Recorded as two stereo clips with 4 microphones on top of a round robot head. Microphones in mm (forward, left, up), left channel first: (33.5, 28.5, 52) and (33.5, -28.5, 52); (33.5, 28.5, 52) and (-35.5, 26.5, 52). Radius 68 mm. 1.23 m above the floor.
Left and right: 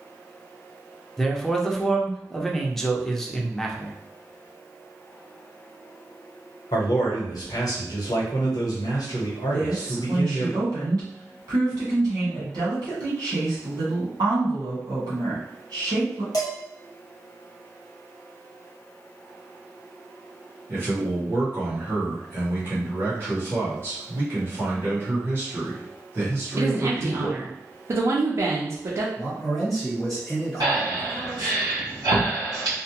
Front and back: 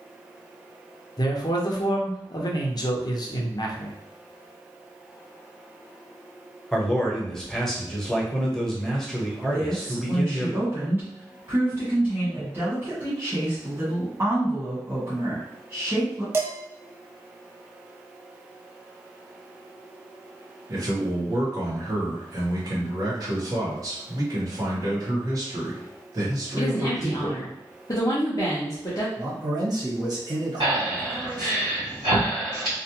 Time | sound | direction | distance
1.2 | a man speaking | 5° left | 0.7 m
6.7 | a man speaking | 85° left | 1.0 m
9.5 | a woman speaking | 115° right | 1.4 m
16.3 | dishes clattering | 130° left | 0.6 m
20.7 | a man speaking | 145° right | 1.0 m
26.6 | a woman speaking | 50° right | 0.6 m
29.2 | a man speaking | 175° left | 1.4 m
30.6 | breathing | 130° right | 1.5 m